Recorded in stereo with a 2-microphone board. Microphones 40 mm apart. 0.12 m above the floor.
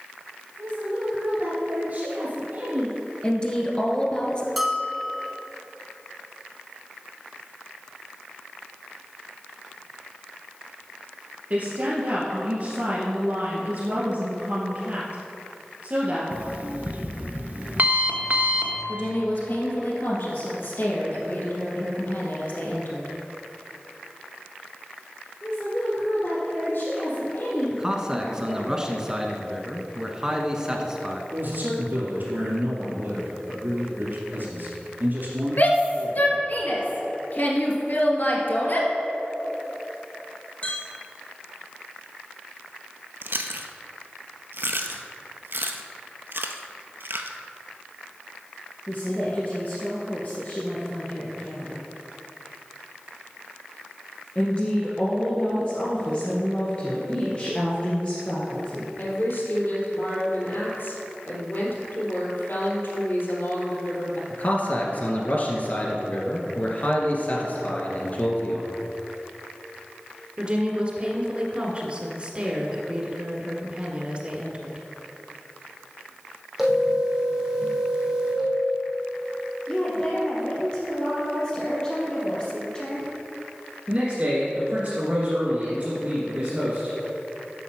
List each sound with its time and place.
0.6 s a woman speaking: 40° right (ahead or behind), 2 m
3.2 s a woman speaking: 25° left (ahead or behind), 1.8 m
4.6 s a bell: 5° right (ahead or behind), 1.1 m
11.5 s a woman speaking: 40° right (ahead or behind), 2.5 m
16.3 s an alarm clock: 45° right (ahead or behind), 0.9 m
18.9 s a woman speaking: 60° left (ahead or behind), 3 m
25.4 s a woman speaking: 65° left (ahead or behind), 3.5 m
27.7 s a man speaking: 15° right (ahead or behind), 1.1 m
31.3 s a man speaking: 55° right (ahead or behind), 3 m
35.6 s a shout: 55° left (ahead or behind), 2.5 m
40.6 s a clink: 35° left (ahead or behind), 1.3 m
43.2 s chewing: 65° right (ahead or behind), 0.8 m
48.9 s a woman speaking: 50° left (ahead or behind), 2.5 m
54.4 s a woman speaking: 30° left (ahead or behind), 2.5 m
59.0 s a woman speaking: 65° left (ahead or behind), 3 m
64.3 s a man speaking: 45° left (ahead or behind), 2.0 m
70.4 s a woman speaking: 30° right (ahead or behind), 1.6 m
76.6 s a phone ringing: 10° right (ahead or behind), 3 m
79.7 s a woman speaking: 20° left (ahead or behind), 4 m
83.9 s a man speaking: 35° right (ahead or behind), 2.5 m